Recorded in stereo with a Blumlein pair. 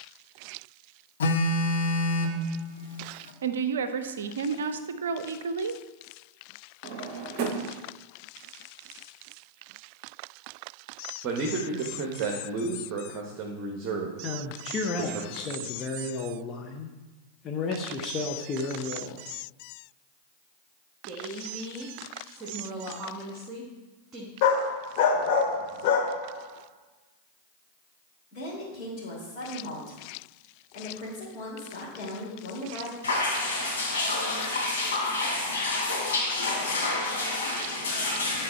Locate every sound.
1.2 s a phone buzzing: 60° left, 1.0 m
3.4 s a woman speaking: 65° right, 0.6 m
6.8 s a drawer: 40° right, 1.1 m
11.2 s a man speaking: 35° right, 1.1 m
14.2 s a man speaking: 30° left, 0.7 m
21.1 s a woman speaking: 25° right, 1.4 m
24.4 s a dog barking: 50° left, 1.5 m
28.3 s a woman speaking: 40° left, 3 m
33.0 s dripping: 65° left, 2.5 m